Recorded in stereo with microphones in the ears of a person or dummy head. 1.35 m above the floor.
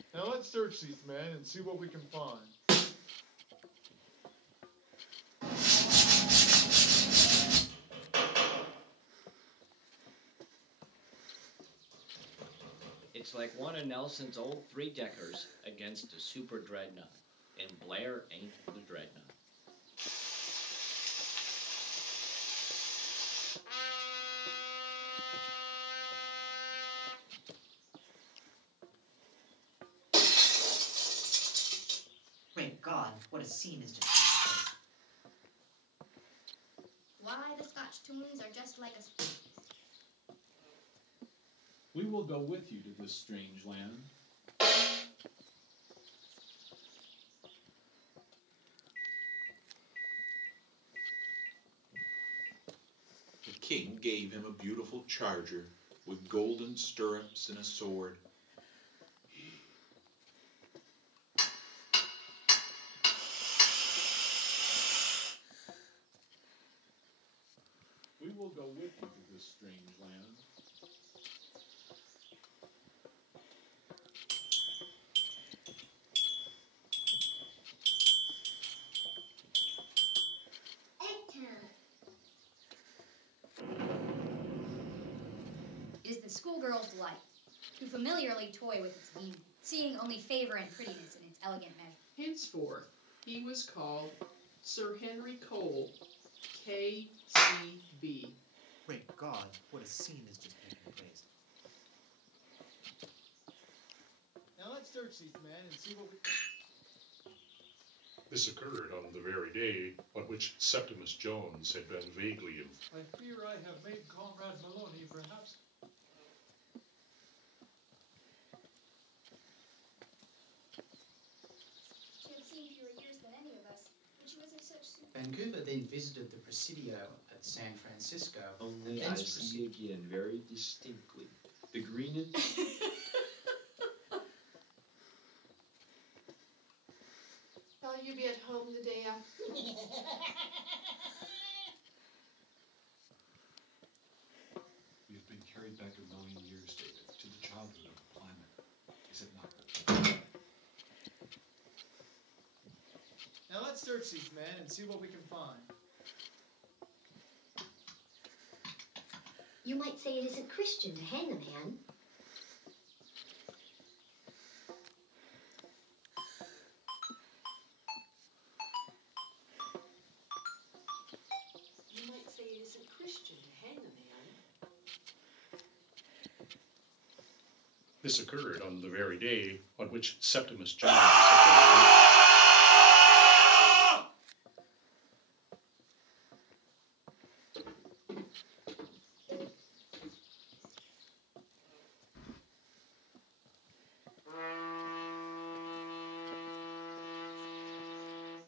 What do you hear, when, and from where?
0.1 s a man speaking: 5° right (ahead or behind), 0.7 m
2.7 s a snare drum: 30° right (ahead or behind), 0.6 m
5.4 s a whoosh: 70° right (ahead or behind), 2 m
7.7 s hammering: 70° right (ahead or behind), 1.4 m
13.1 s a man speaking: 5° right (ahead or behind), 0.6 m
20.0 s frying: 10° left (ahead or behind), 1.2 m
23.6 s a trumpet: 55° left (ahead or behind), 0.8 m
30.1 s breaking glass: 30° right (ahead or behind), 2.5 m
32.5 s a man speaking: 55° right (ahead or behind), 1.9 m
34.0 s a camera shutter: 40° right (ahead or behind), 3 m
37.2 s a woman speaking: 65° left (ahead or behind), 0.9 m
39.2 s a snare drum: 65° right (ahead or behind), 1.1 m
41.9 s a man speaking: 30° left (ahead or behind), 0.7 m
44.6 s a snare drum: 5° right (ahead or behind), 2.5 m
49.0 s a microwave: 10° left (ahead or behind), 1.1 m
53.5 s a man speaking: 45° right (ahead or behind), 1.7 m
59.3 s whispering: 20° left (ahead or behind), 0.6 m
61.4 s ticking: 35° left (ahead or behind), 0.8 m
63.1 s a hiss: 60° right (ahead or behind), 1.5 m
68.2 s a man speaking: 10° right (ahead or behind), 1.6 m
74.3 s a bell: 30° right (ahead or behind), 3 m
81.0 s a child speaking: 65° right (ahead or behind), 2 m
83.6 s an explosion: 85° right, 1.0 m
86.0 s a woman speaking: 75° right (ahead or behind), 1.1 m
92.2 s a woman speaking: 45° left (ahead or behind), 0.8 m
97.3 s a clap: 5° left (ahead or behind), 0.6 m
98.9 s a man speaking: 75° right (ahead or behind), 0.6 m
104.6 s a man speaking: 25° left (ahead or behind), 0.7 m
106.2 s a rattle: 10° left (ahead or behind), 1.3 m
108.3 s a man speaking: 25° right (ahead or behind), 1.3 m
112.9 s a man speaking: 85° right, 1.6 m
122.2 s a woman speaking: 35° right (ahead or behind), 2.5 m
125.1 s a man speaking: 65° right (ahead or behind), 1.8 m
128.6 s a man speaking: 5° right (ahead or behind), 1.5 m
132.3 s a giggle: 45° right (ahead or behind), 2 m
137.8 s a woman speaking: 80° right, 2.0 m
139.4 s laughter: 10° right (ahead or behind), 1.6 m
145.1 s a man speaking: 10° right (ahead or behind), 1.4 m
149.7 s a door slam: 60° right (ahead or behind), 1.1 m
153.5 s a man speaking: 65° right (ahead or behind), 0.9 m
157.6 s tapping: 15° left (ahead or behind), 2.5 m
159.6 s a woman speaking: 15° left (ahead or behind), 1.8 m
166.2 s a ringtone: 35° left (ahead or behind), 0.9 m
171.9 s a woman speaking: 85° right, 1.7 m
178.0 s a man speaking: 5° left (ahead or behind), 0.7 m
180.8 s a scream: 60° right (ahead or behind), 1.5 m
187.6 s footsteps: 15° right (ahead or behind), 1.4 m; by 190.1 s 25° left (ahead or behind), 1.5 m
189.3 s a cowbell: 20° right (ahead or behind), 1.0 m
192.2 s keys jangling: 60° left (ahead or behind), 0.6 m
194.2 s a trumpet: 30° left (ahead or behind), 1.1 m